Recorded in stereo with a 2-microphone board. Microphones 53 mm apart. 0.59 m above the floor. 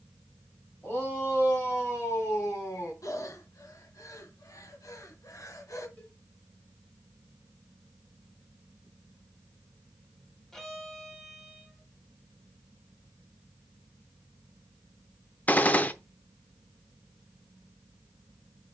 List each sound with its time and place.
0.8 s a shout: 40° left (ahead or behind), 3.5 m; by 2.9 s 60° left (ahead or behind), 4 m
3.0 s breathing: 85° left, 1.4 m
6.0 s a cowbell: 40° left (ahead or behind), 2 m
10.5 s a violin: 10° left (ahead or behind), 1.9 m
15.5 s a gunshot: 30° left (ahead or behind), 0.6 m